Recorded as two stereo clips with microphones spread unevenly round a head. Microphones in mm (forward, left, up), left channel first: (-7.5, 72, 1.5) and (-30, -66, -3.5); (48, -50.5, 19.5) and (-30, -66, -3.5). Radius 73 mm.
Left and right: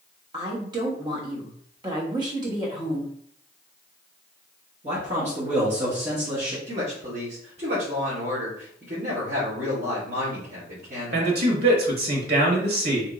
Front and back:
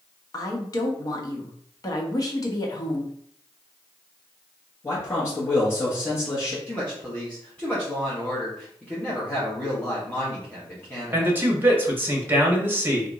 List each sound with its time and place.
0.3 s a woman speaking: 35° right, 1.0 m
4.8 s a man speaking: 55° right, 1.5 m
6.7 s a woman speaking: 70° right, 1.3 m
11.1 s a man speaking: 110° right, 1.3 m